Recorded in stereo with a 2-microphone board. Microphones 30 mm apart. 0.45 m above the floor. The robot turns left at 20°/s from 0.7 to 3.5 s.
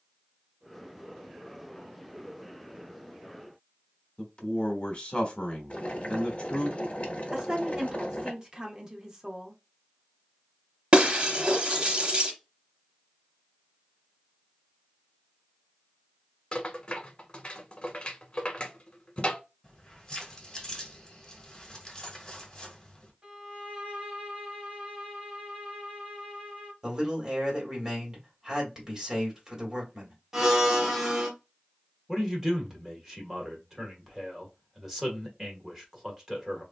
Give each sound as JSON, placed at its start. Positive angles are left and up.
{"t": 4.2, "sound": "a man speaking", "side_deg": 40, "distance_m": 1.2}
{"t": 5.7, "sound": "boiling", "side_deg": 50, "distance_m": 0.9}
{"t": 7.3, "sound": "a woman speaking", "side_deg": -25, "distance_m": 0.8}
{"t": 10.9, "sound": "breaking glass", "side_deg": -30, "distance_m": 1.2}
{"t": 16.5, "sound": "a rattle", "side_deg": 35, "distance_m": 0.9}
{"t": 19.6, "sound": "keys jangling", "side_deg": 20, "distance_m": 1.2}
{"t": 23.2, "sound": "a violin", "side_deg": -40, "distance_m": 1.5}
{"t": 26.8, "sound": "a man speaking", "side_deg": -20, "distance_m": 1.6}
{"t": 30.3, "sound": "a blender", "side_deg": -15, "distance_m": 0.9}
{"t": 32.1, "sound": "a man speaking", "side_deg": -10, "distance_m": 1.2}